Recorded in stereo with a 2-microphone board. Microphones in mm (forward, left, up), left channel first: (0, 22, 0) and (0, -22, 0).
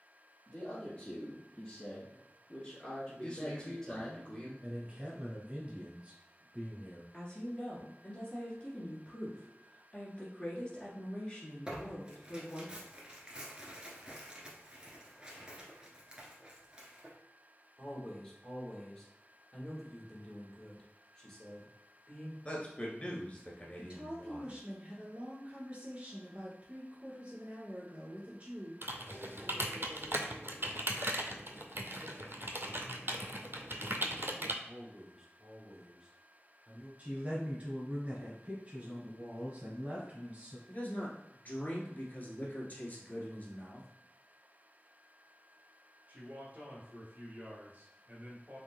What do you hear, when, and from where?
0.5 s a man speaking: 25° left (ahead or behind), 2 m; by 4.2 s 10° left (ahead or behind), 1.3 m
3.2 s a man speaking: 25° left (ahead or behind), 1.4 m
4.6 s a man speaking: 25° right (ahead or behind), 1.2 m
7.1 s a woman speaking: 30° left (ahead or behind), 1.8 m
11.7 s tearing paper: 20° right (ahead or behind), 1.1 m
17.8 s a man speaking: 15° left (ahead or behind), 1.9 m
22.4 s a man speaking: 30° left (ahead or behind), 1.4 m
23.8 s a woman speaking: 25° right (ahead or behind), 1.8 m
28.8 s typing on a keyboard: 60° right (ahead or behind), 0.5 m
34.6 s a man speaking: 15° right (ahead or behind), 1.3 m
37.0 s a woman speaking: 35° right (ahead or behind), 1.6 m
40.7 s a man speaking: 45° left (ahead or behind), 1.4 m
46.1 s a man speaking: 40° right (ahead or behind), 2 m